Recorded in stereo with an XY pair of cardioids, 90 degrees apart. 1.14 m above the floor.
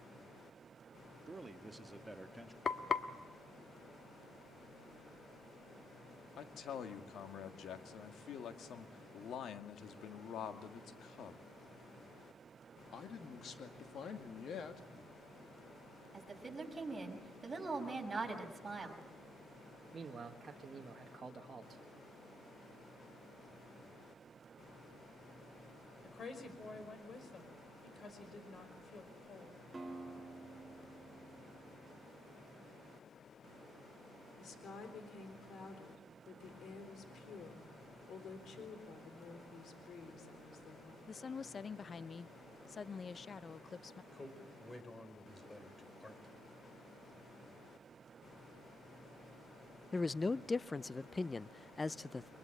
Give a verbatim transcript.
Surely this is a better tension. I tell you, Comrade Jackson, I feel like some lion that has been robbed of its cub. I didn't expect to find him yet. As the fiddler came in, the little old man nodded and smiled. Meanwhile, Captain Nemo had called a halt. The crazy boy went with them because he did not feel the cold. The sky became clouded, but the air was pure, although chilled by the northeast breeze that was there. The sun was setting behind me. Suddenly a shadow eclipsed my... Cope went on with his letter to Arthur. There was no difference of opinion as to the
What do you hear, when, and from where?
1.3 s a man speaking: 35° right, 1.5 m; by 2.5 s straight ahead, 2 m
2.6 s frying: 40° left, 1.2 m
6.4 s a man speaking: 70° left, 1.7 m
12.9 s a man speaking: 60° left, 2.5 m
16.1 s a woman speaking: 25° right, 6 m
19.9 s a man speaking: 40° right, 1.5 m
26.0 s a woman speaking: 45° left, 5 m
29.7 s a guitar: 20° right, 3 m
34.4 s a woman speaking: 60° left, 4 m
41.1 s a woman speaking: 40° left, 0.5 m
44.1 s a man speaking: 20° left, 4 m
49.9 s a man speaking: 20° left, 0.5 m